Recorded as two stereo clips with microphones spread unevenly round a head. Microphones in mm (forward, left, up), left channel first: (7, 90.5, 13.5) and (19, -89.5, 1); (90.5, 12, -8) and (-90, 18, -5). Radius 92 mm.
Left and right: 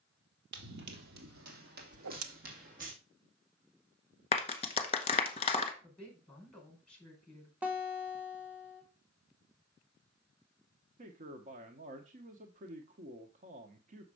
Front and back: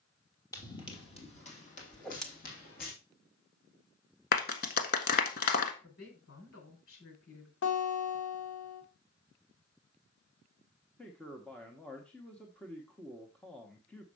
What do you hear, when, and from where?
0.5 s running footsteps: 75° right, 1.9 m; by 2.9 s 40° right, 3.5 m
1.9 s a whoosh: 85° right, 1.0 m
4.3 s a clap: 35° left, 1.4 m
5.8 s a woman speaking: 10° left, 4.5 m
7.6 s a guitar: 5° right, 2.0 m
11.0 s a man speaking: 85° right, 0.9 m